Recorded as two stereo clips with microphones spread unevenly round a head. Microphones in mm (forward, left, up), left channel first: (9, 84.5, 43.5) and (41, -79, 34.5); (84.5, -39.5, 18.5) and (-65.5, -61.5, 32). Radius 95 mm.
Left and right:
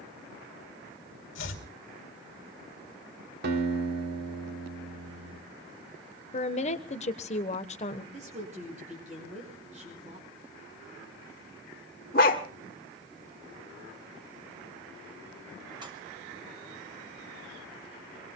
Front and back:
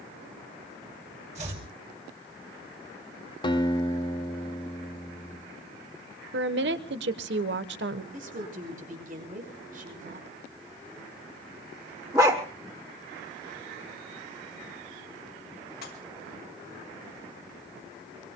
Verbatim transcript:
For a minute, the gypsy watched on. This will do to begin with, she thought.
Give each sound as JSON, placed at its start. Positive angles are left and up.
{"t": 1.4, "sound": "chopping", "azimuth_deg": 130, "distance_m": 2.5}
{"t": 3.4, "sound": "a guitar", "azimuth_deg": -55, "distance_m": 3.0}
{"t": 6.3, "sound": "a woman speaking", "azimuth_deg": 155, "distance_m": 1.1}
{"t": 8.1, "sound": "a woman speaking", "azimuth_deg": -135, "distance_m": 5.5}
{"t": 12.1, "sound": "a dog barking", "azimuth_deg": 125, "distance_m": 1.4}
{"t": 15.8, "sound": "a pop", "azimuth_deg": -15, "distance_m": 5.0}